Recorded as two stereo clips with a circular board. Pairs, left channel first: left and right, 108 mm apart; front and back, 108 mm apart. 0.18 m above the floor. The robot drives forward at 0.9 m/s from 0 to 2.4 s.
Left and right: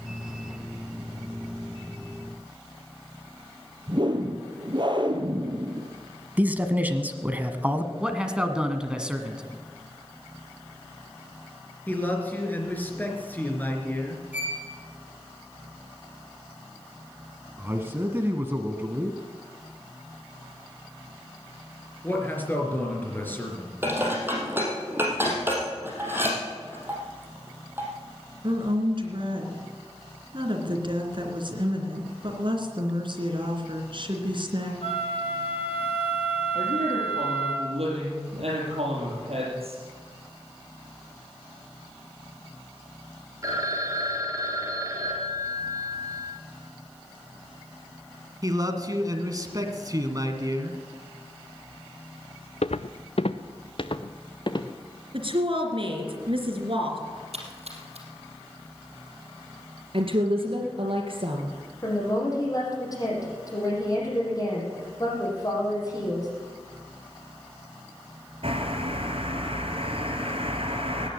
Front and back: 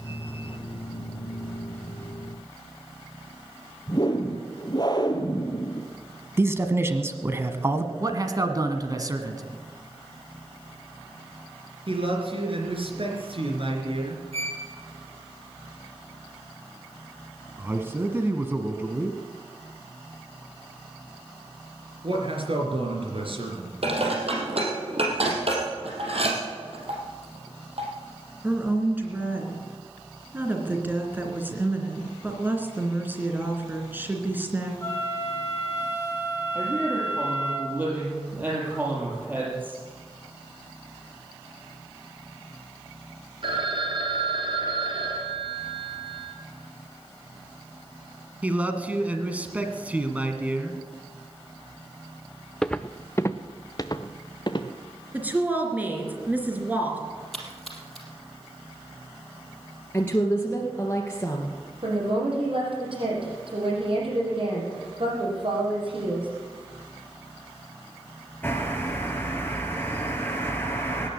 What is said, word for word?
These definitions would have all... What hast thou done unto thy servant? He loves you and respects you, my dear. I said that he was a welterweight. What hast thou done unto thy servant? Her own dread, not of the death that was imminent, but lest the mercy it offered should be snapped. Are you ever calling the living and calling of heads? He loves you and respects you, my dear. The two old maids, Missus Walt, and to Elizabeth a like sum. From the moment he left the tent to when he entered it again, Buck would follow his heels.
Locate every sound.
3.9 s a whoosh: 50° right, 1.8 m
6.4 s a man speaking: 145° right, 1.1 m
8.0 s a man speaking: 165° right, 1.6 m
11.9 s a man speaking: 160° left, 3.5 m
14.3 s a violin: 165° right, 4.5 m
17.6 s a man speaking: 135° right, 1.1 m
22.0 s a man speaking: 160° left, 3.5 m
23.8 s dishes clattering: 160° right, 4 m
28.4 s a woman speaking: 110° right, 2.5 m
34.8 s a flute: 65° left, 3.5 m
36.5 s a woman speaking: 110° right, 5 m
43.4 s a phone ringing: 145° right, 2.5 m
48.4 s a man speaking: 115° right, 1.5 m
52.6 s footsteps: 85° left, 0.6 m; by 54.7 s 45° left, 1.5 m
55.1 s a woman speaking: 110° right, 3 m
57.3 s a splash: 90° right, 3.5 m
59.9 s a woman speaking: 70° right, 2.5 m
61.8 s a woman speaking: 145° left, 6 m
68.4 s a bird: 70° right, 2 m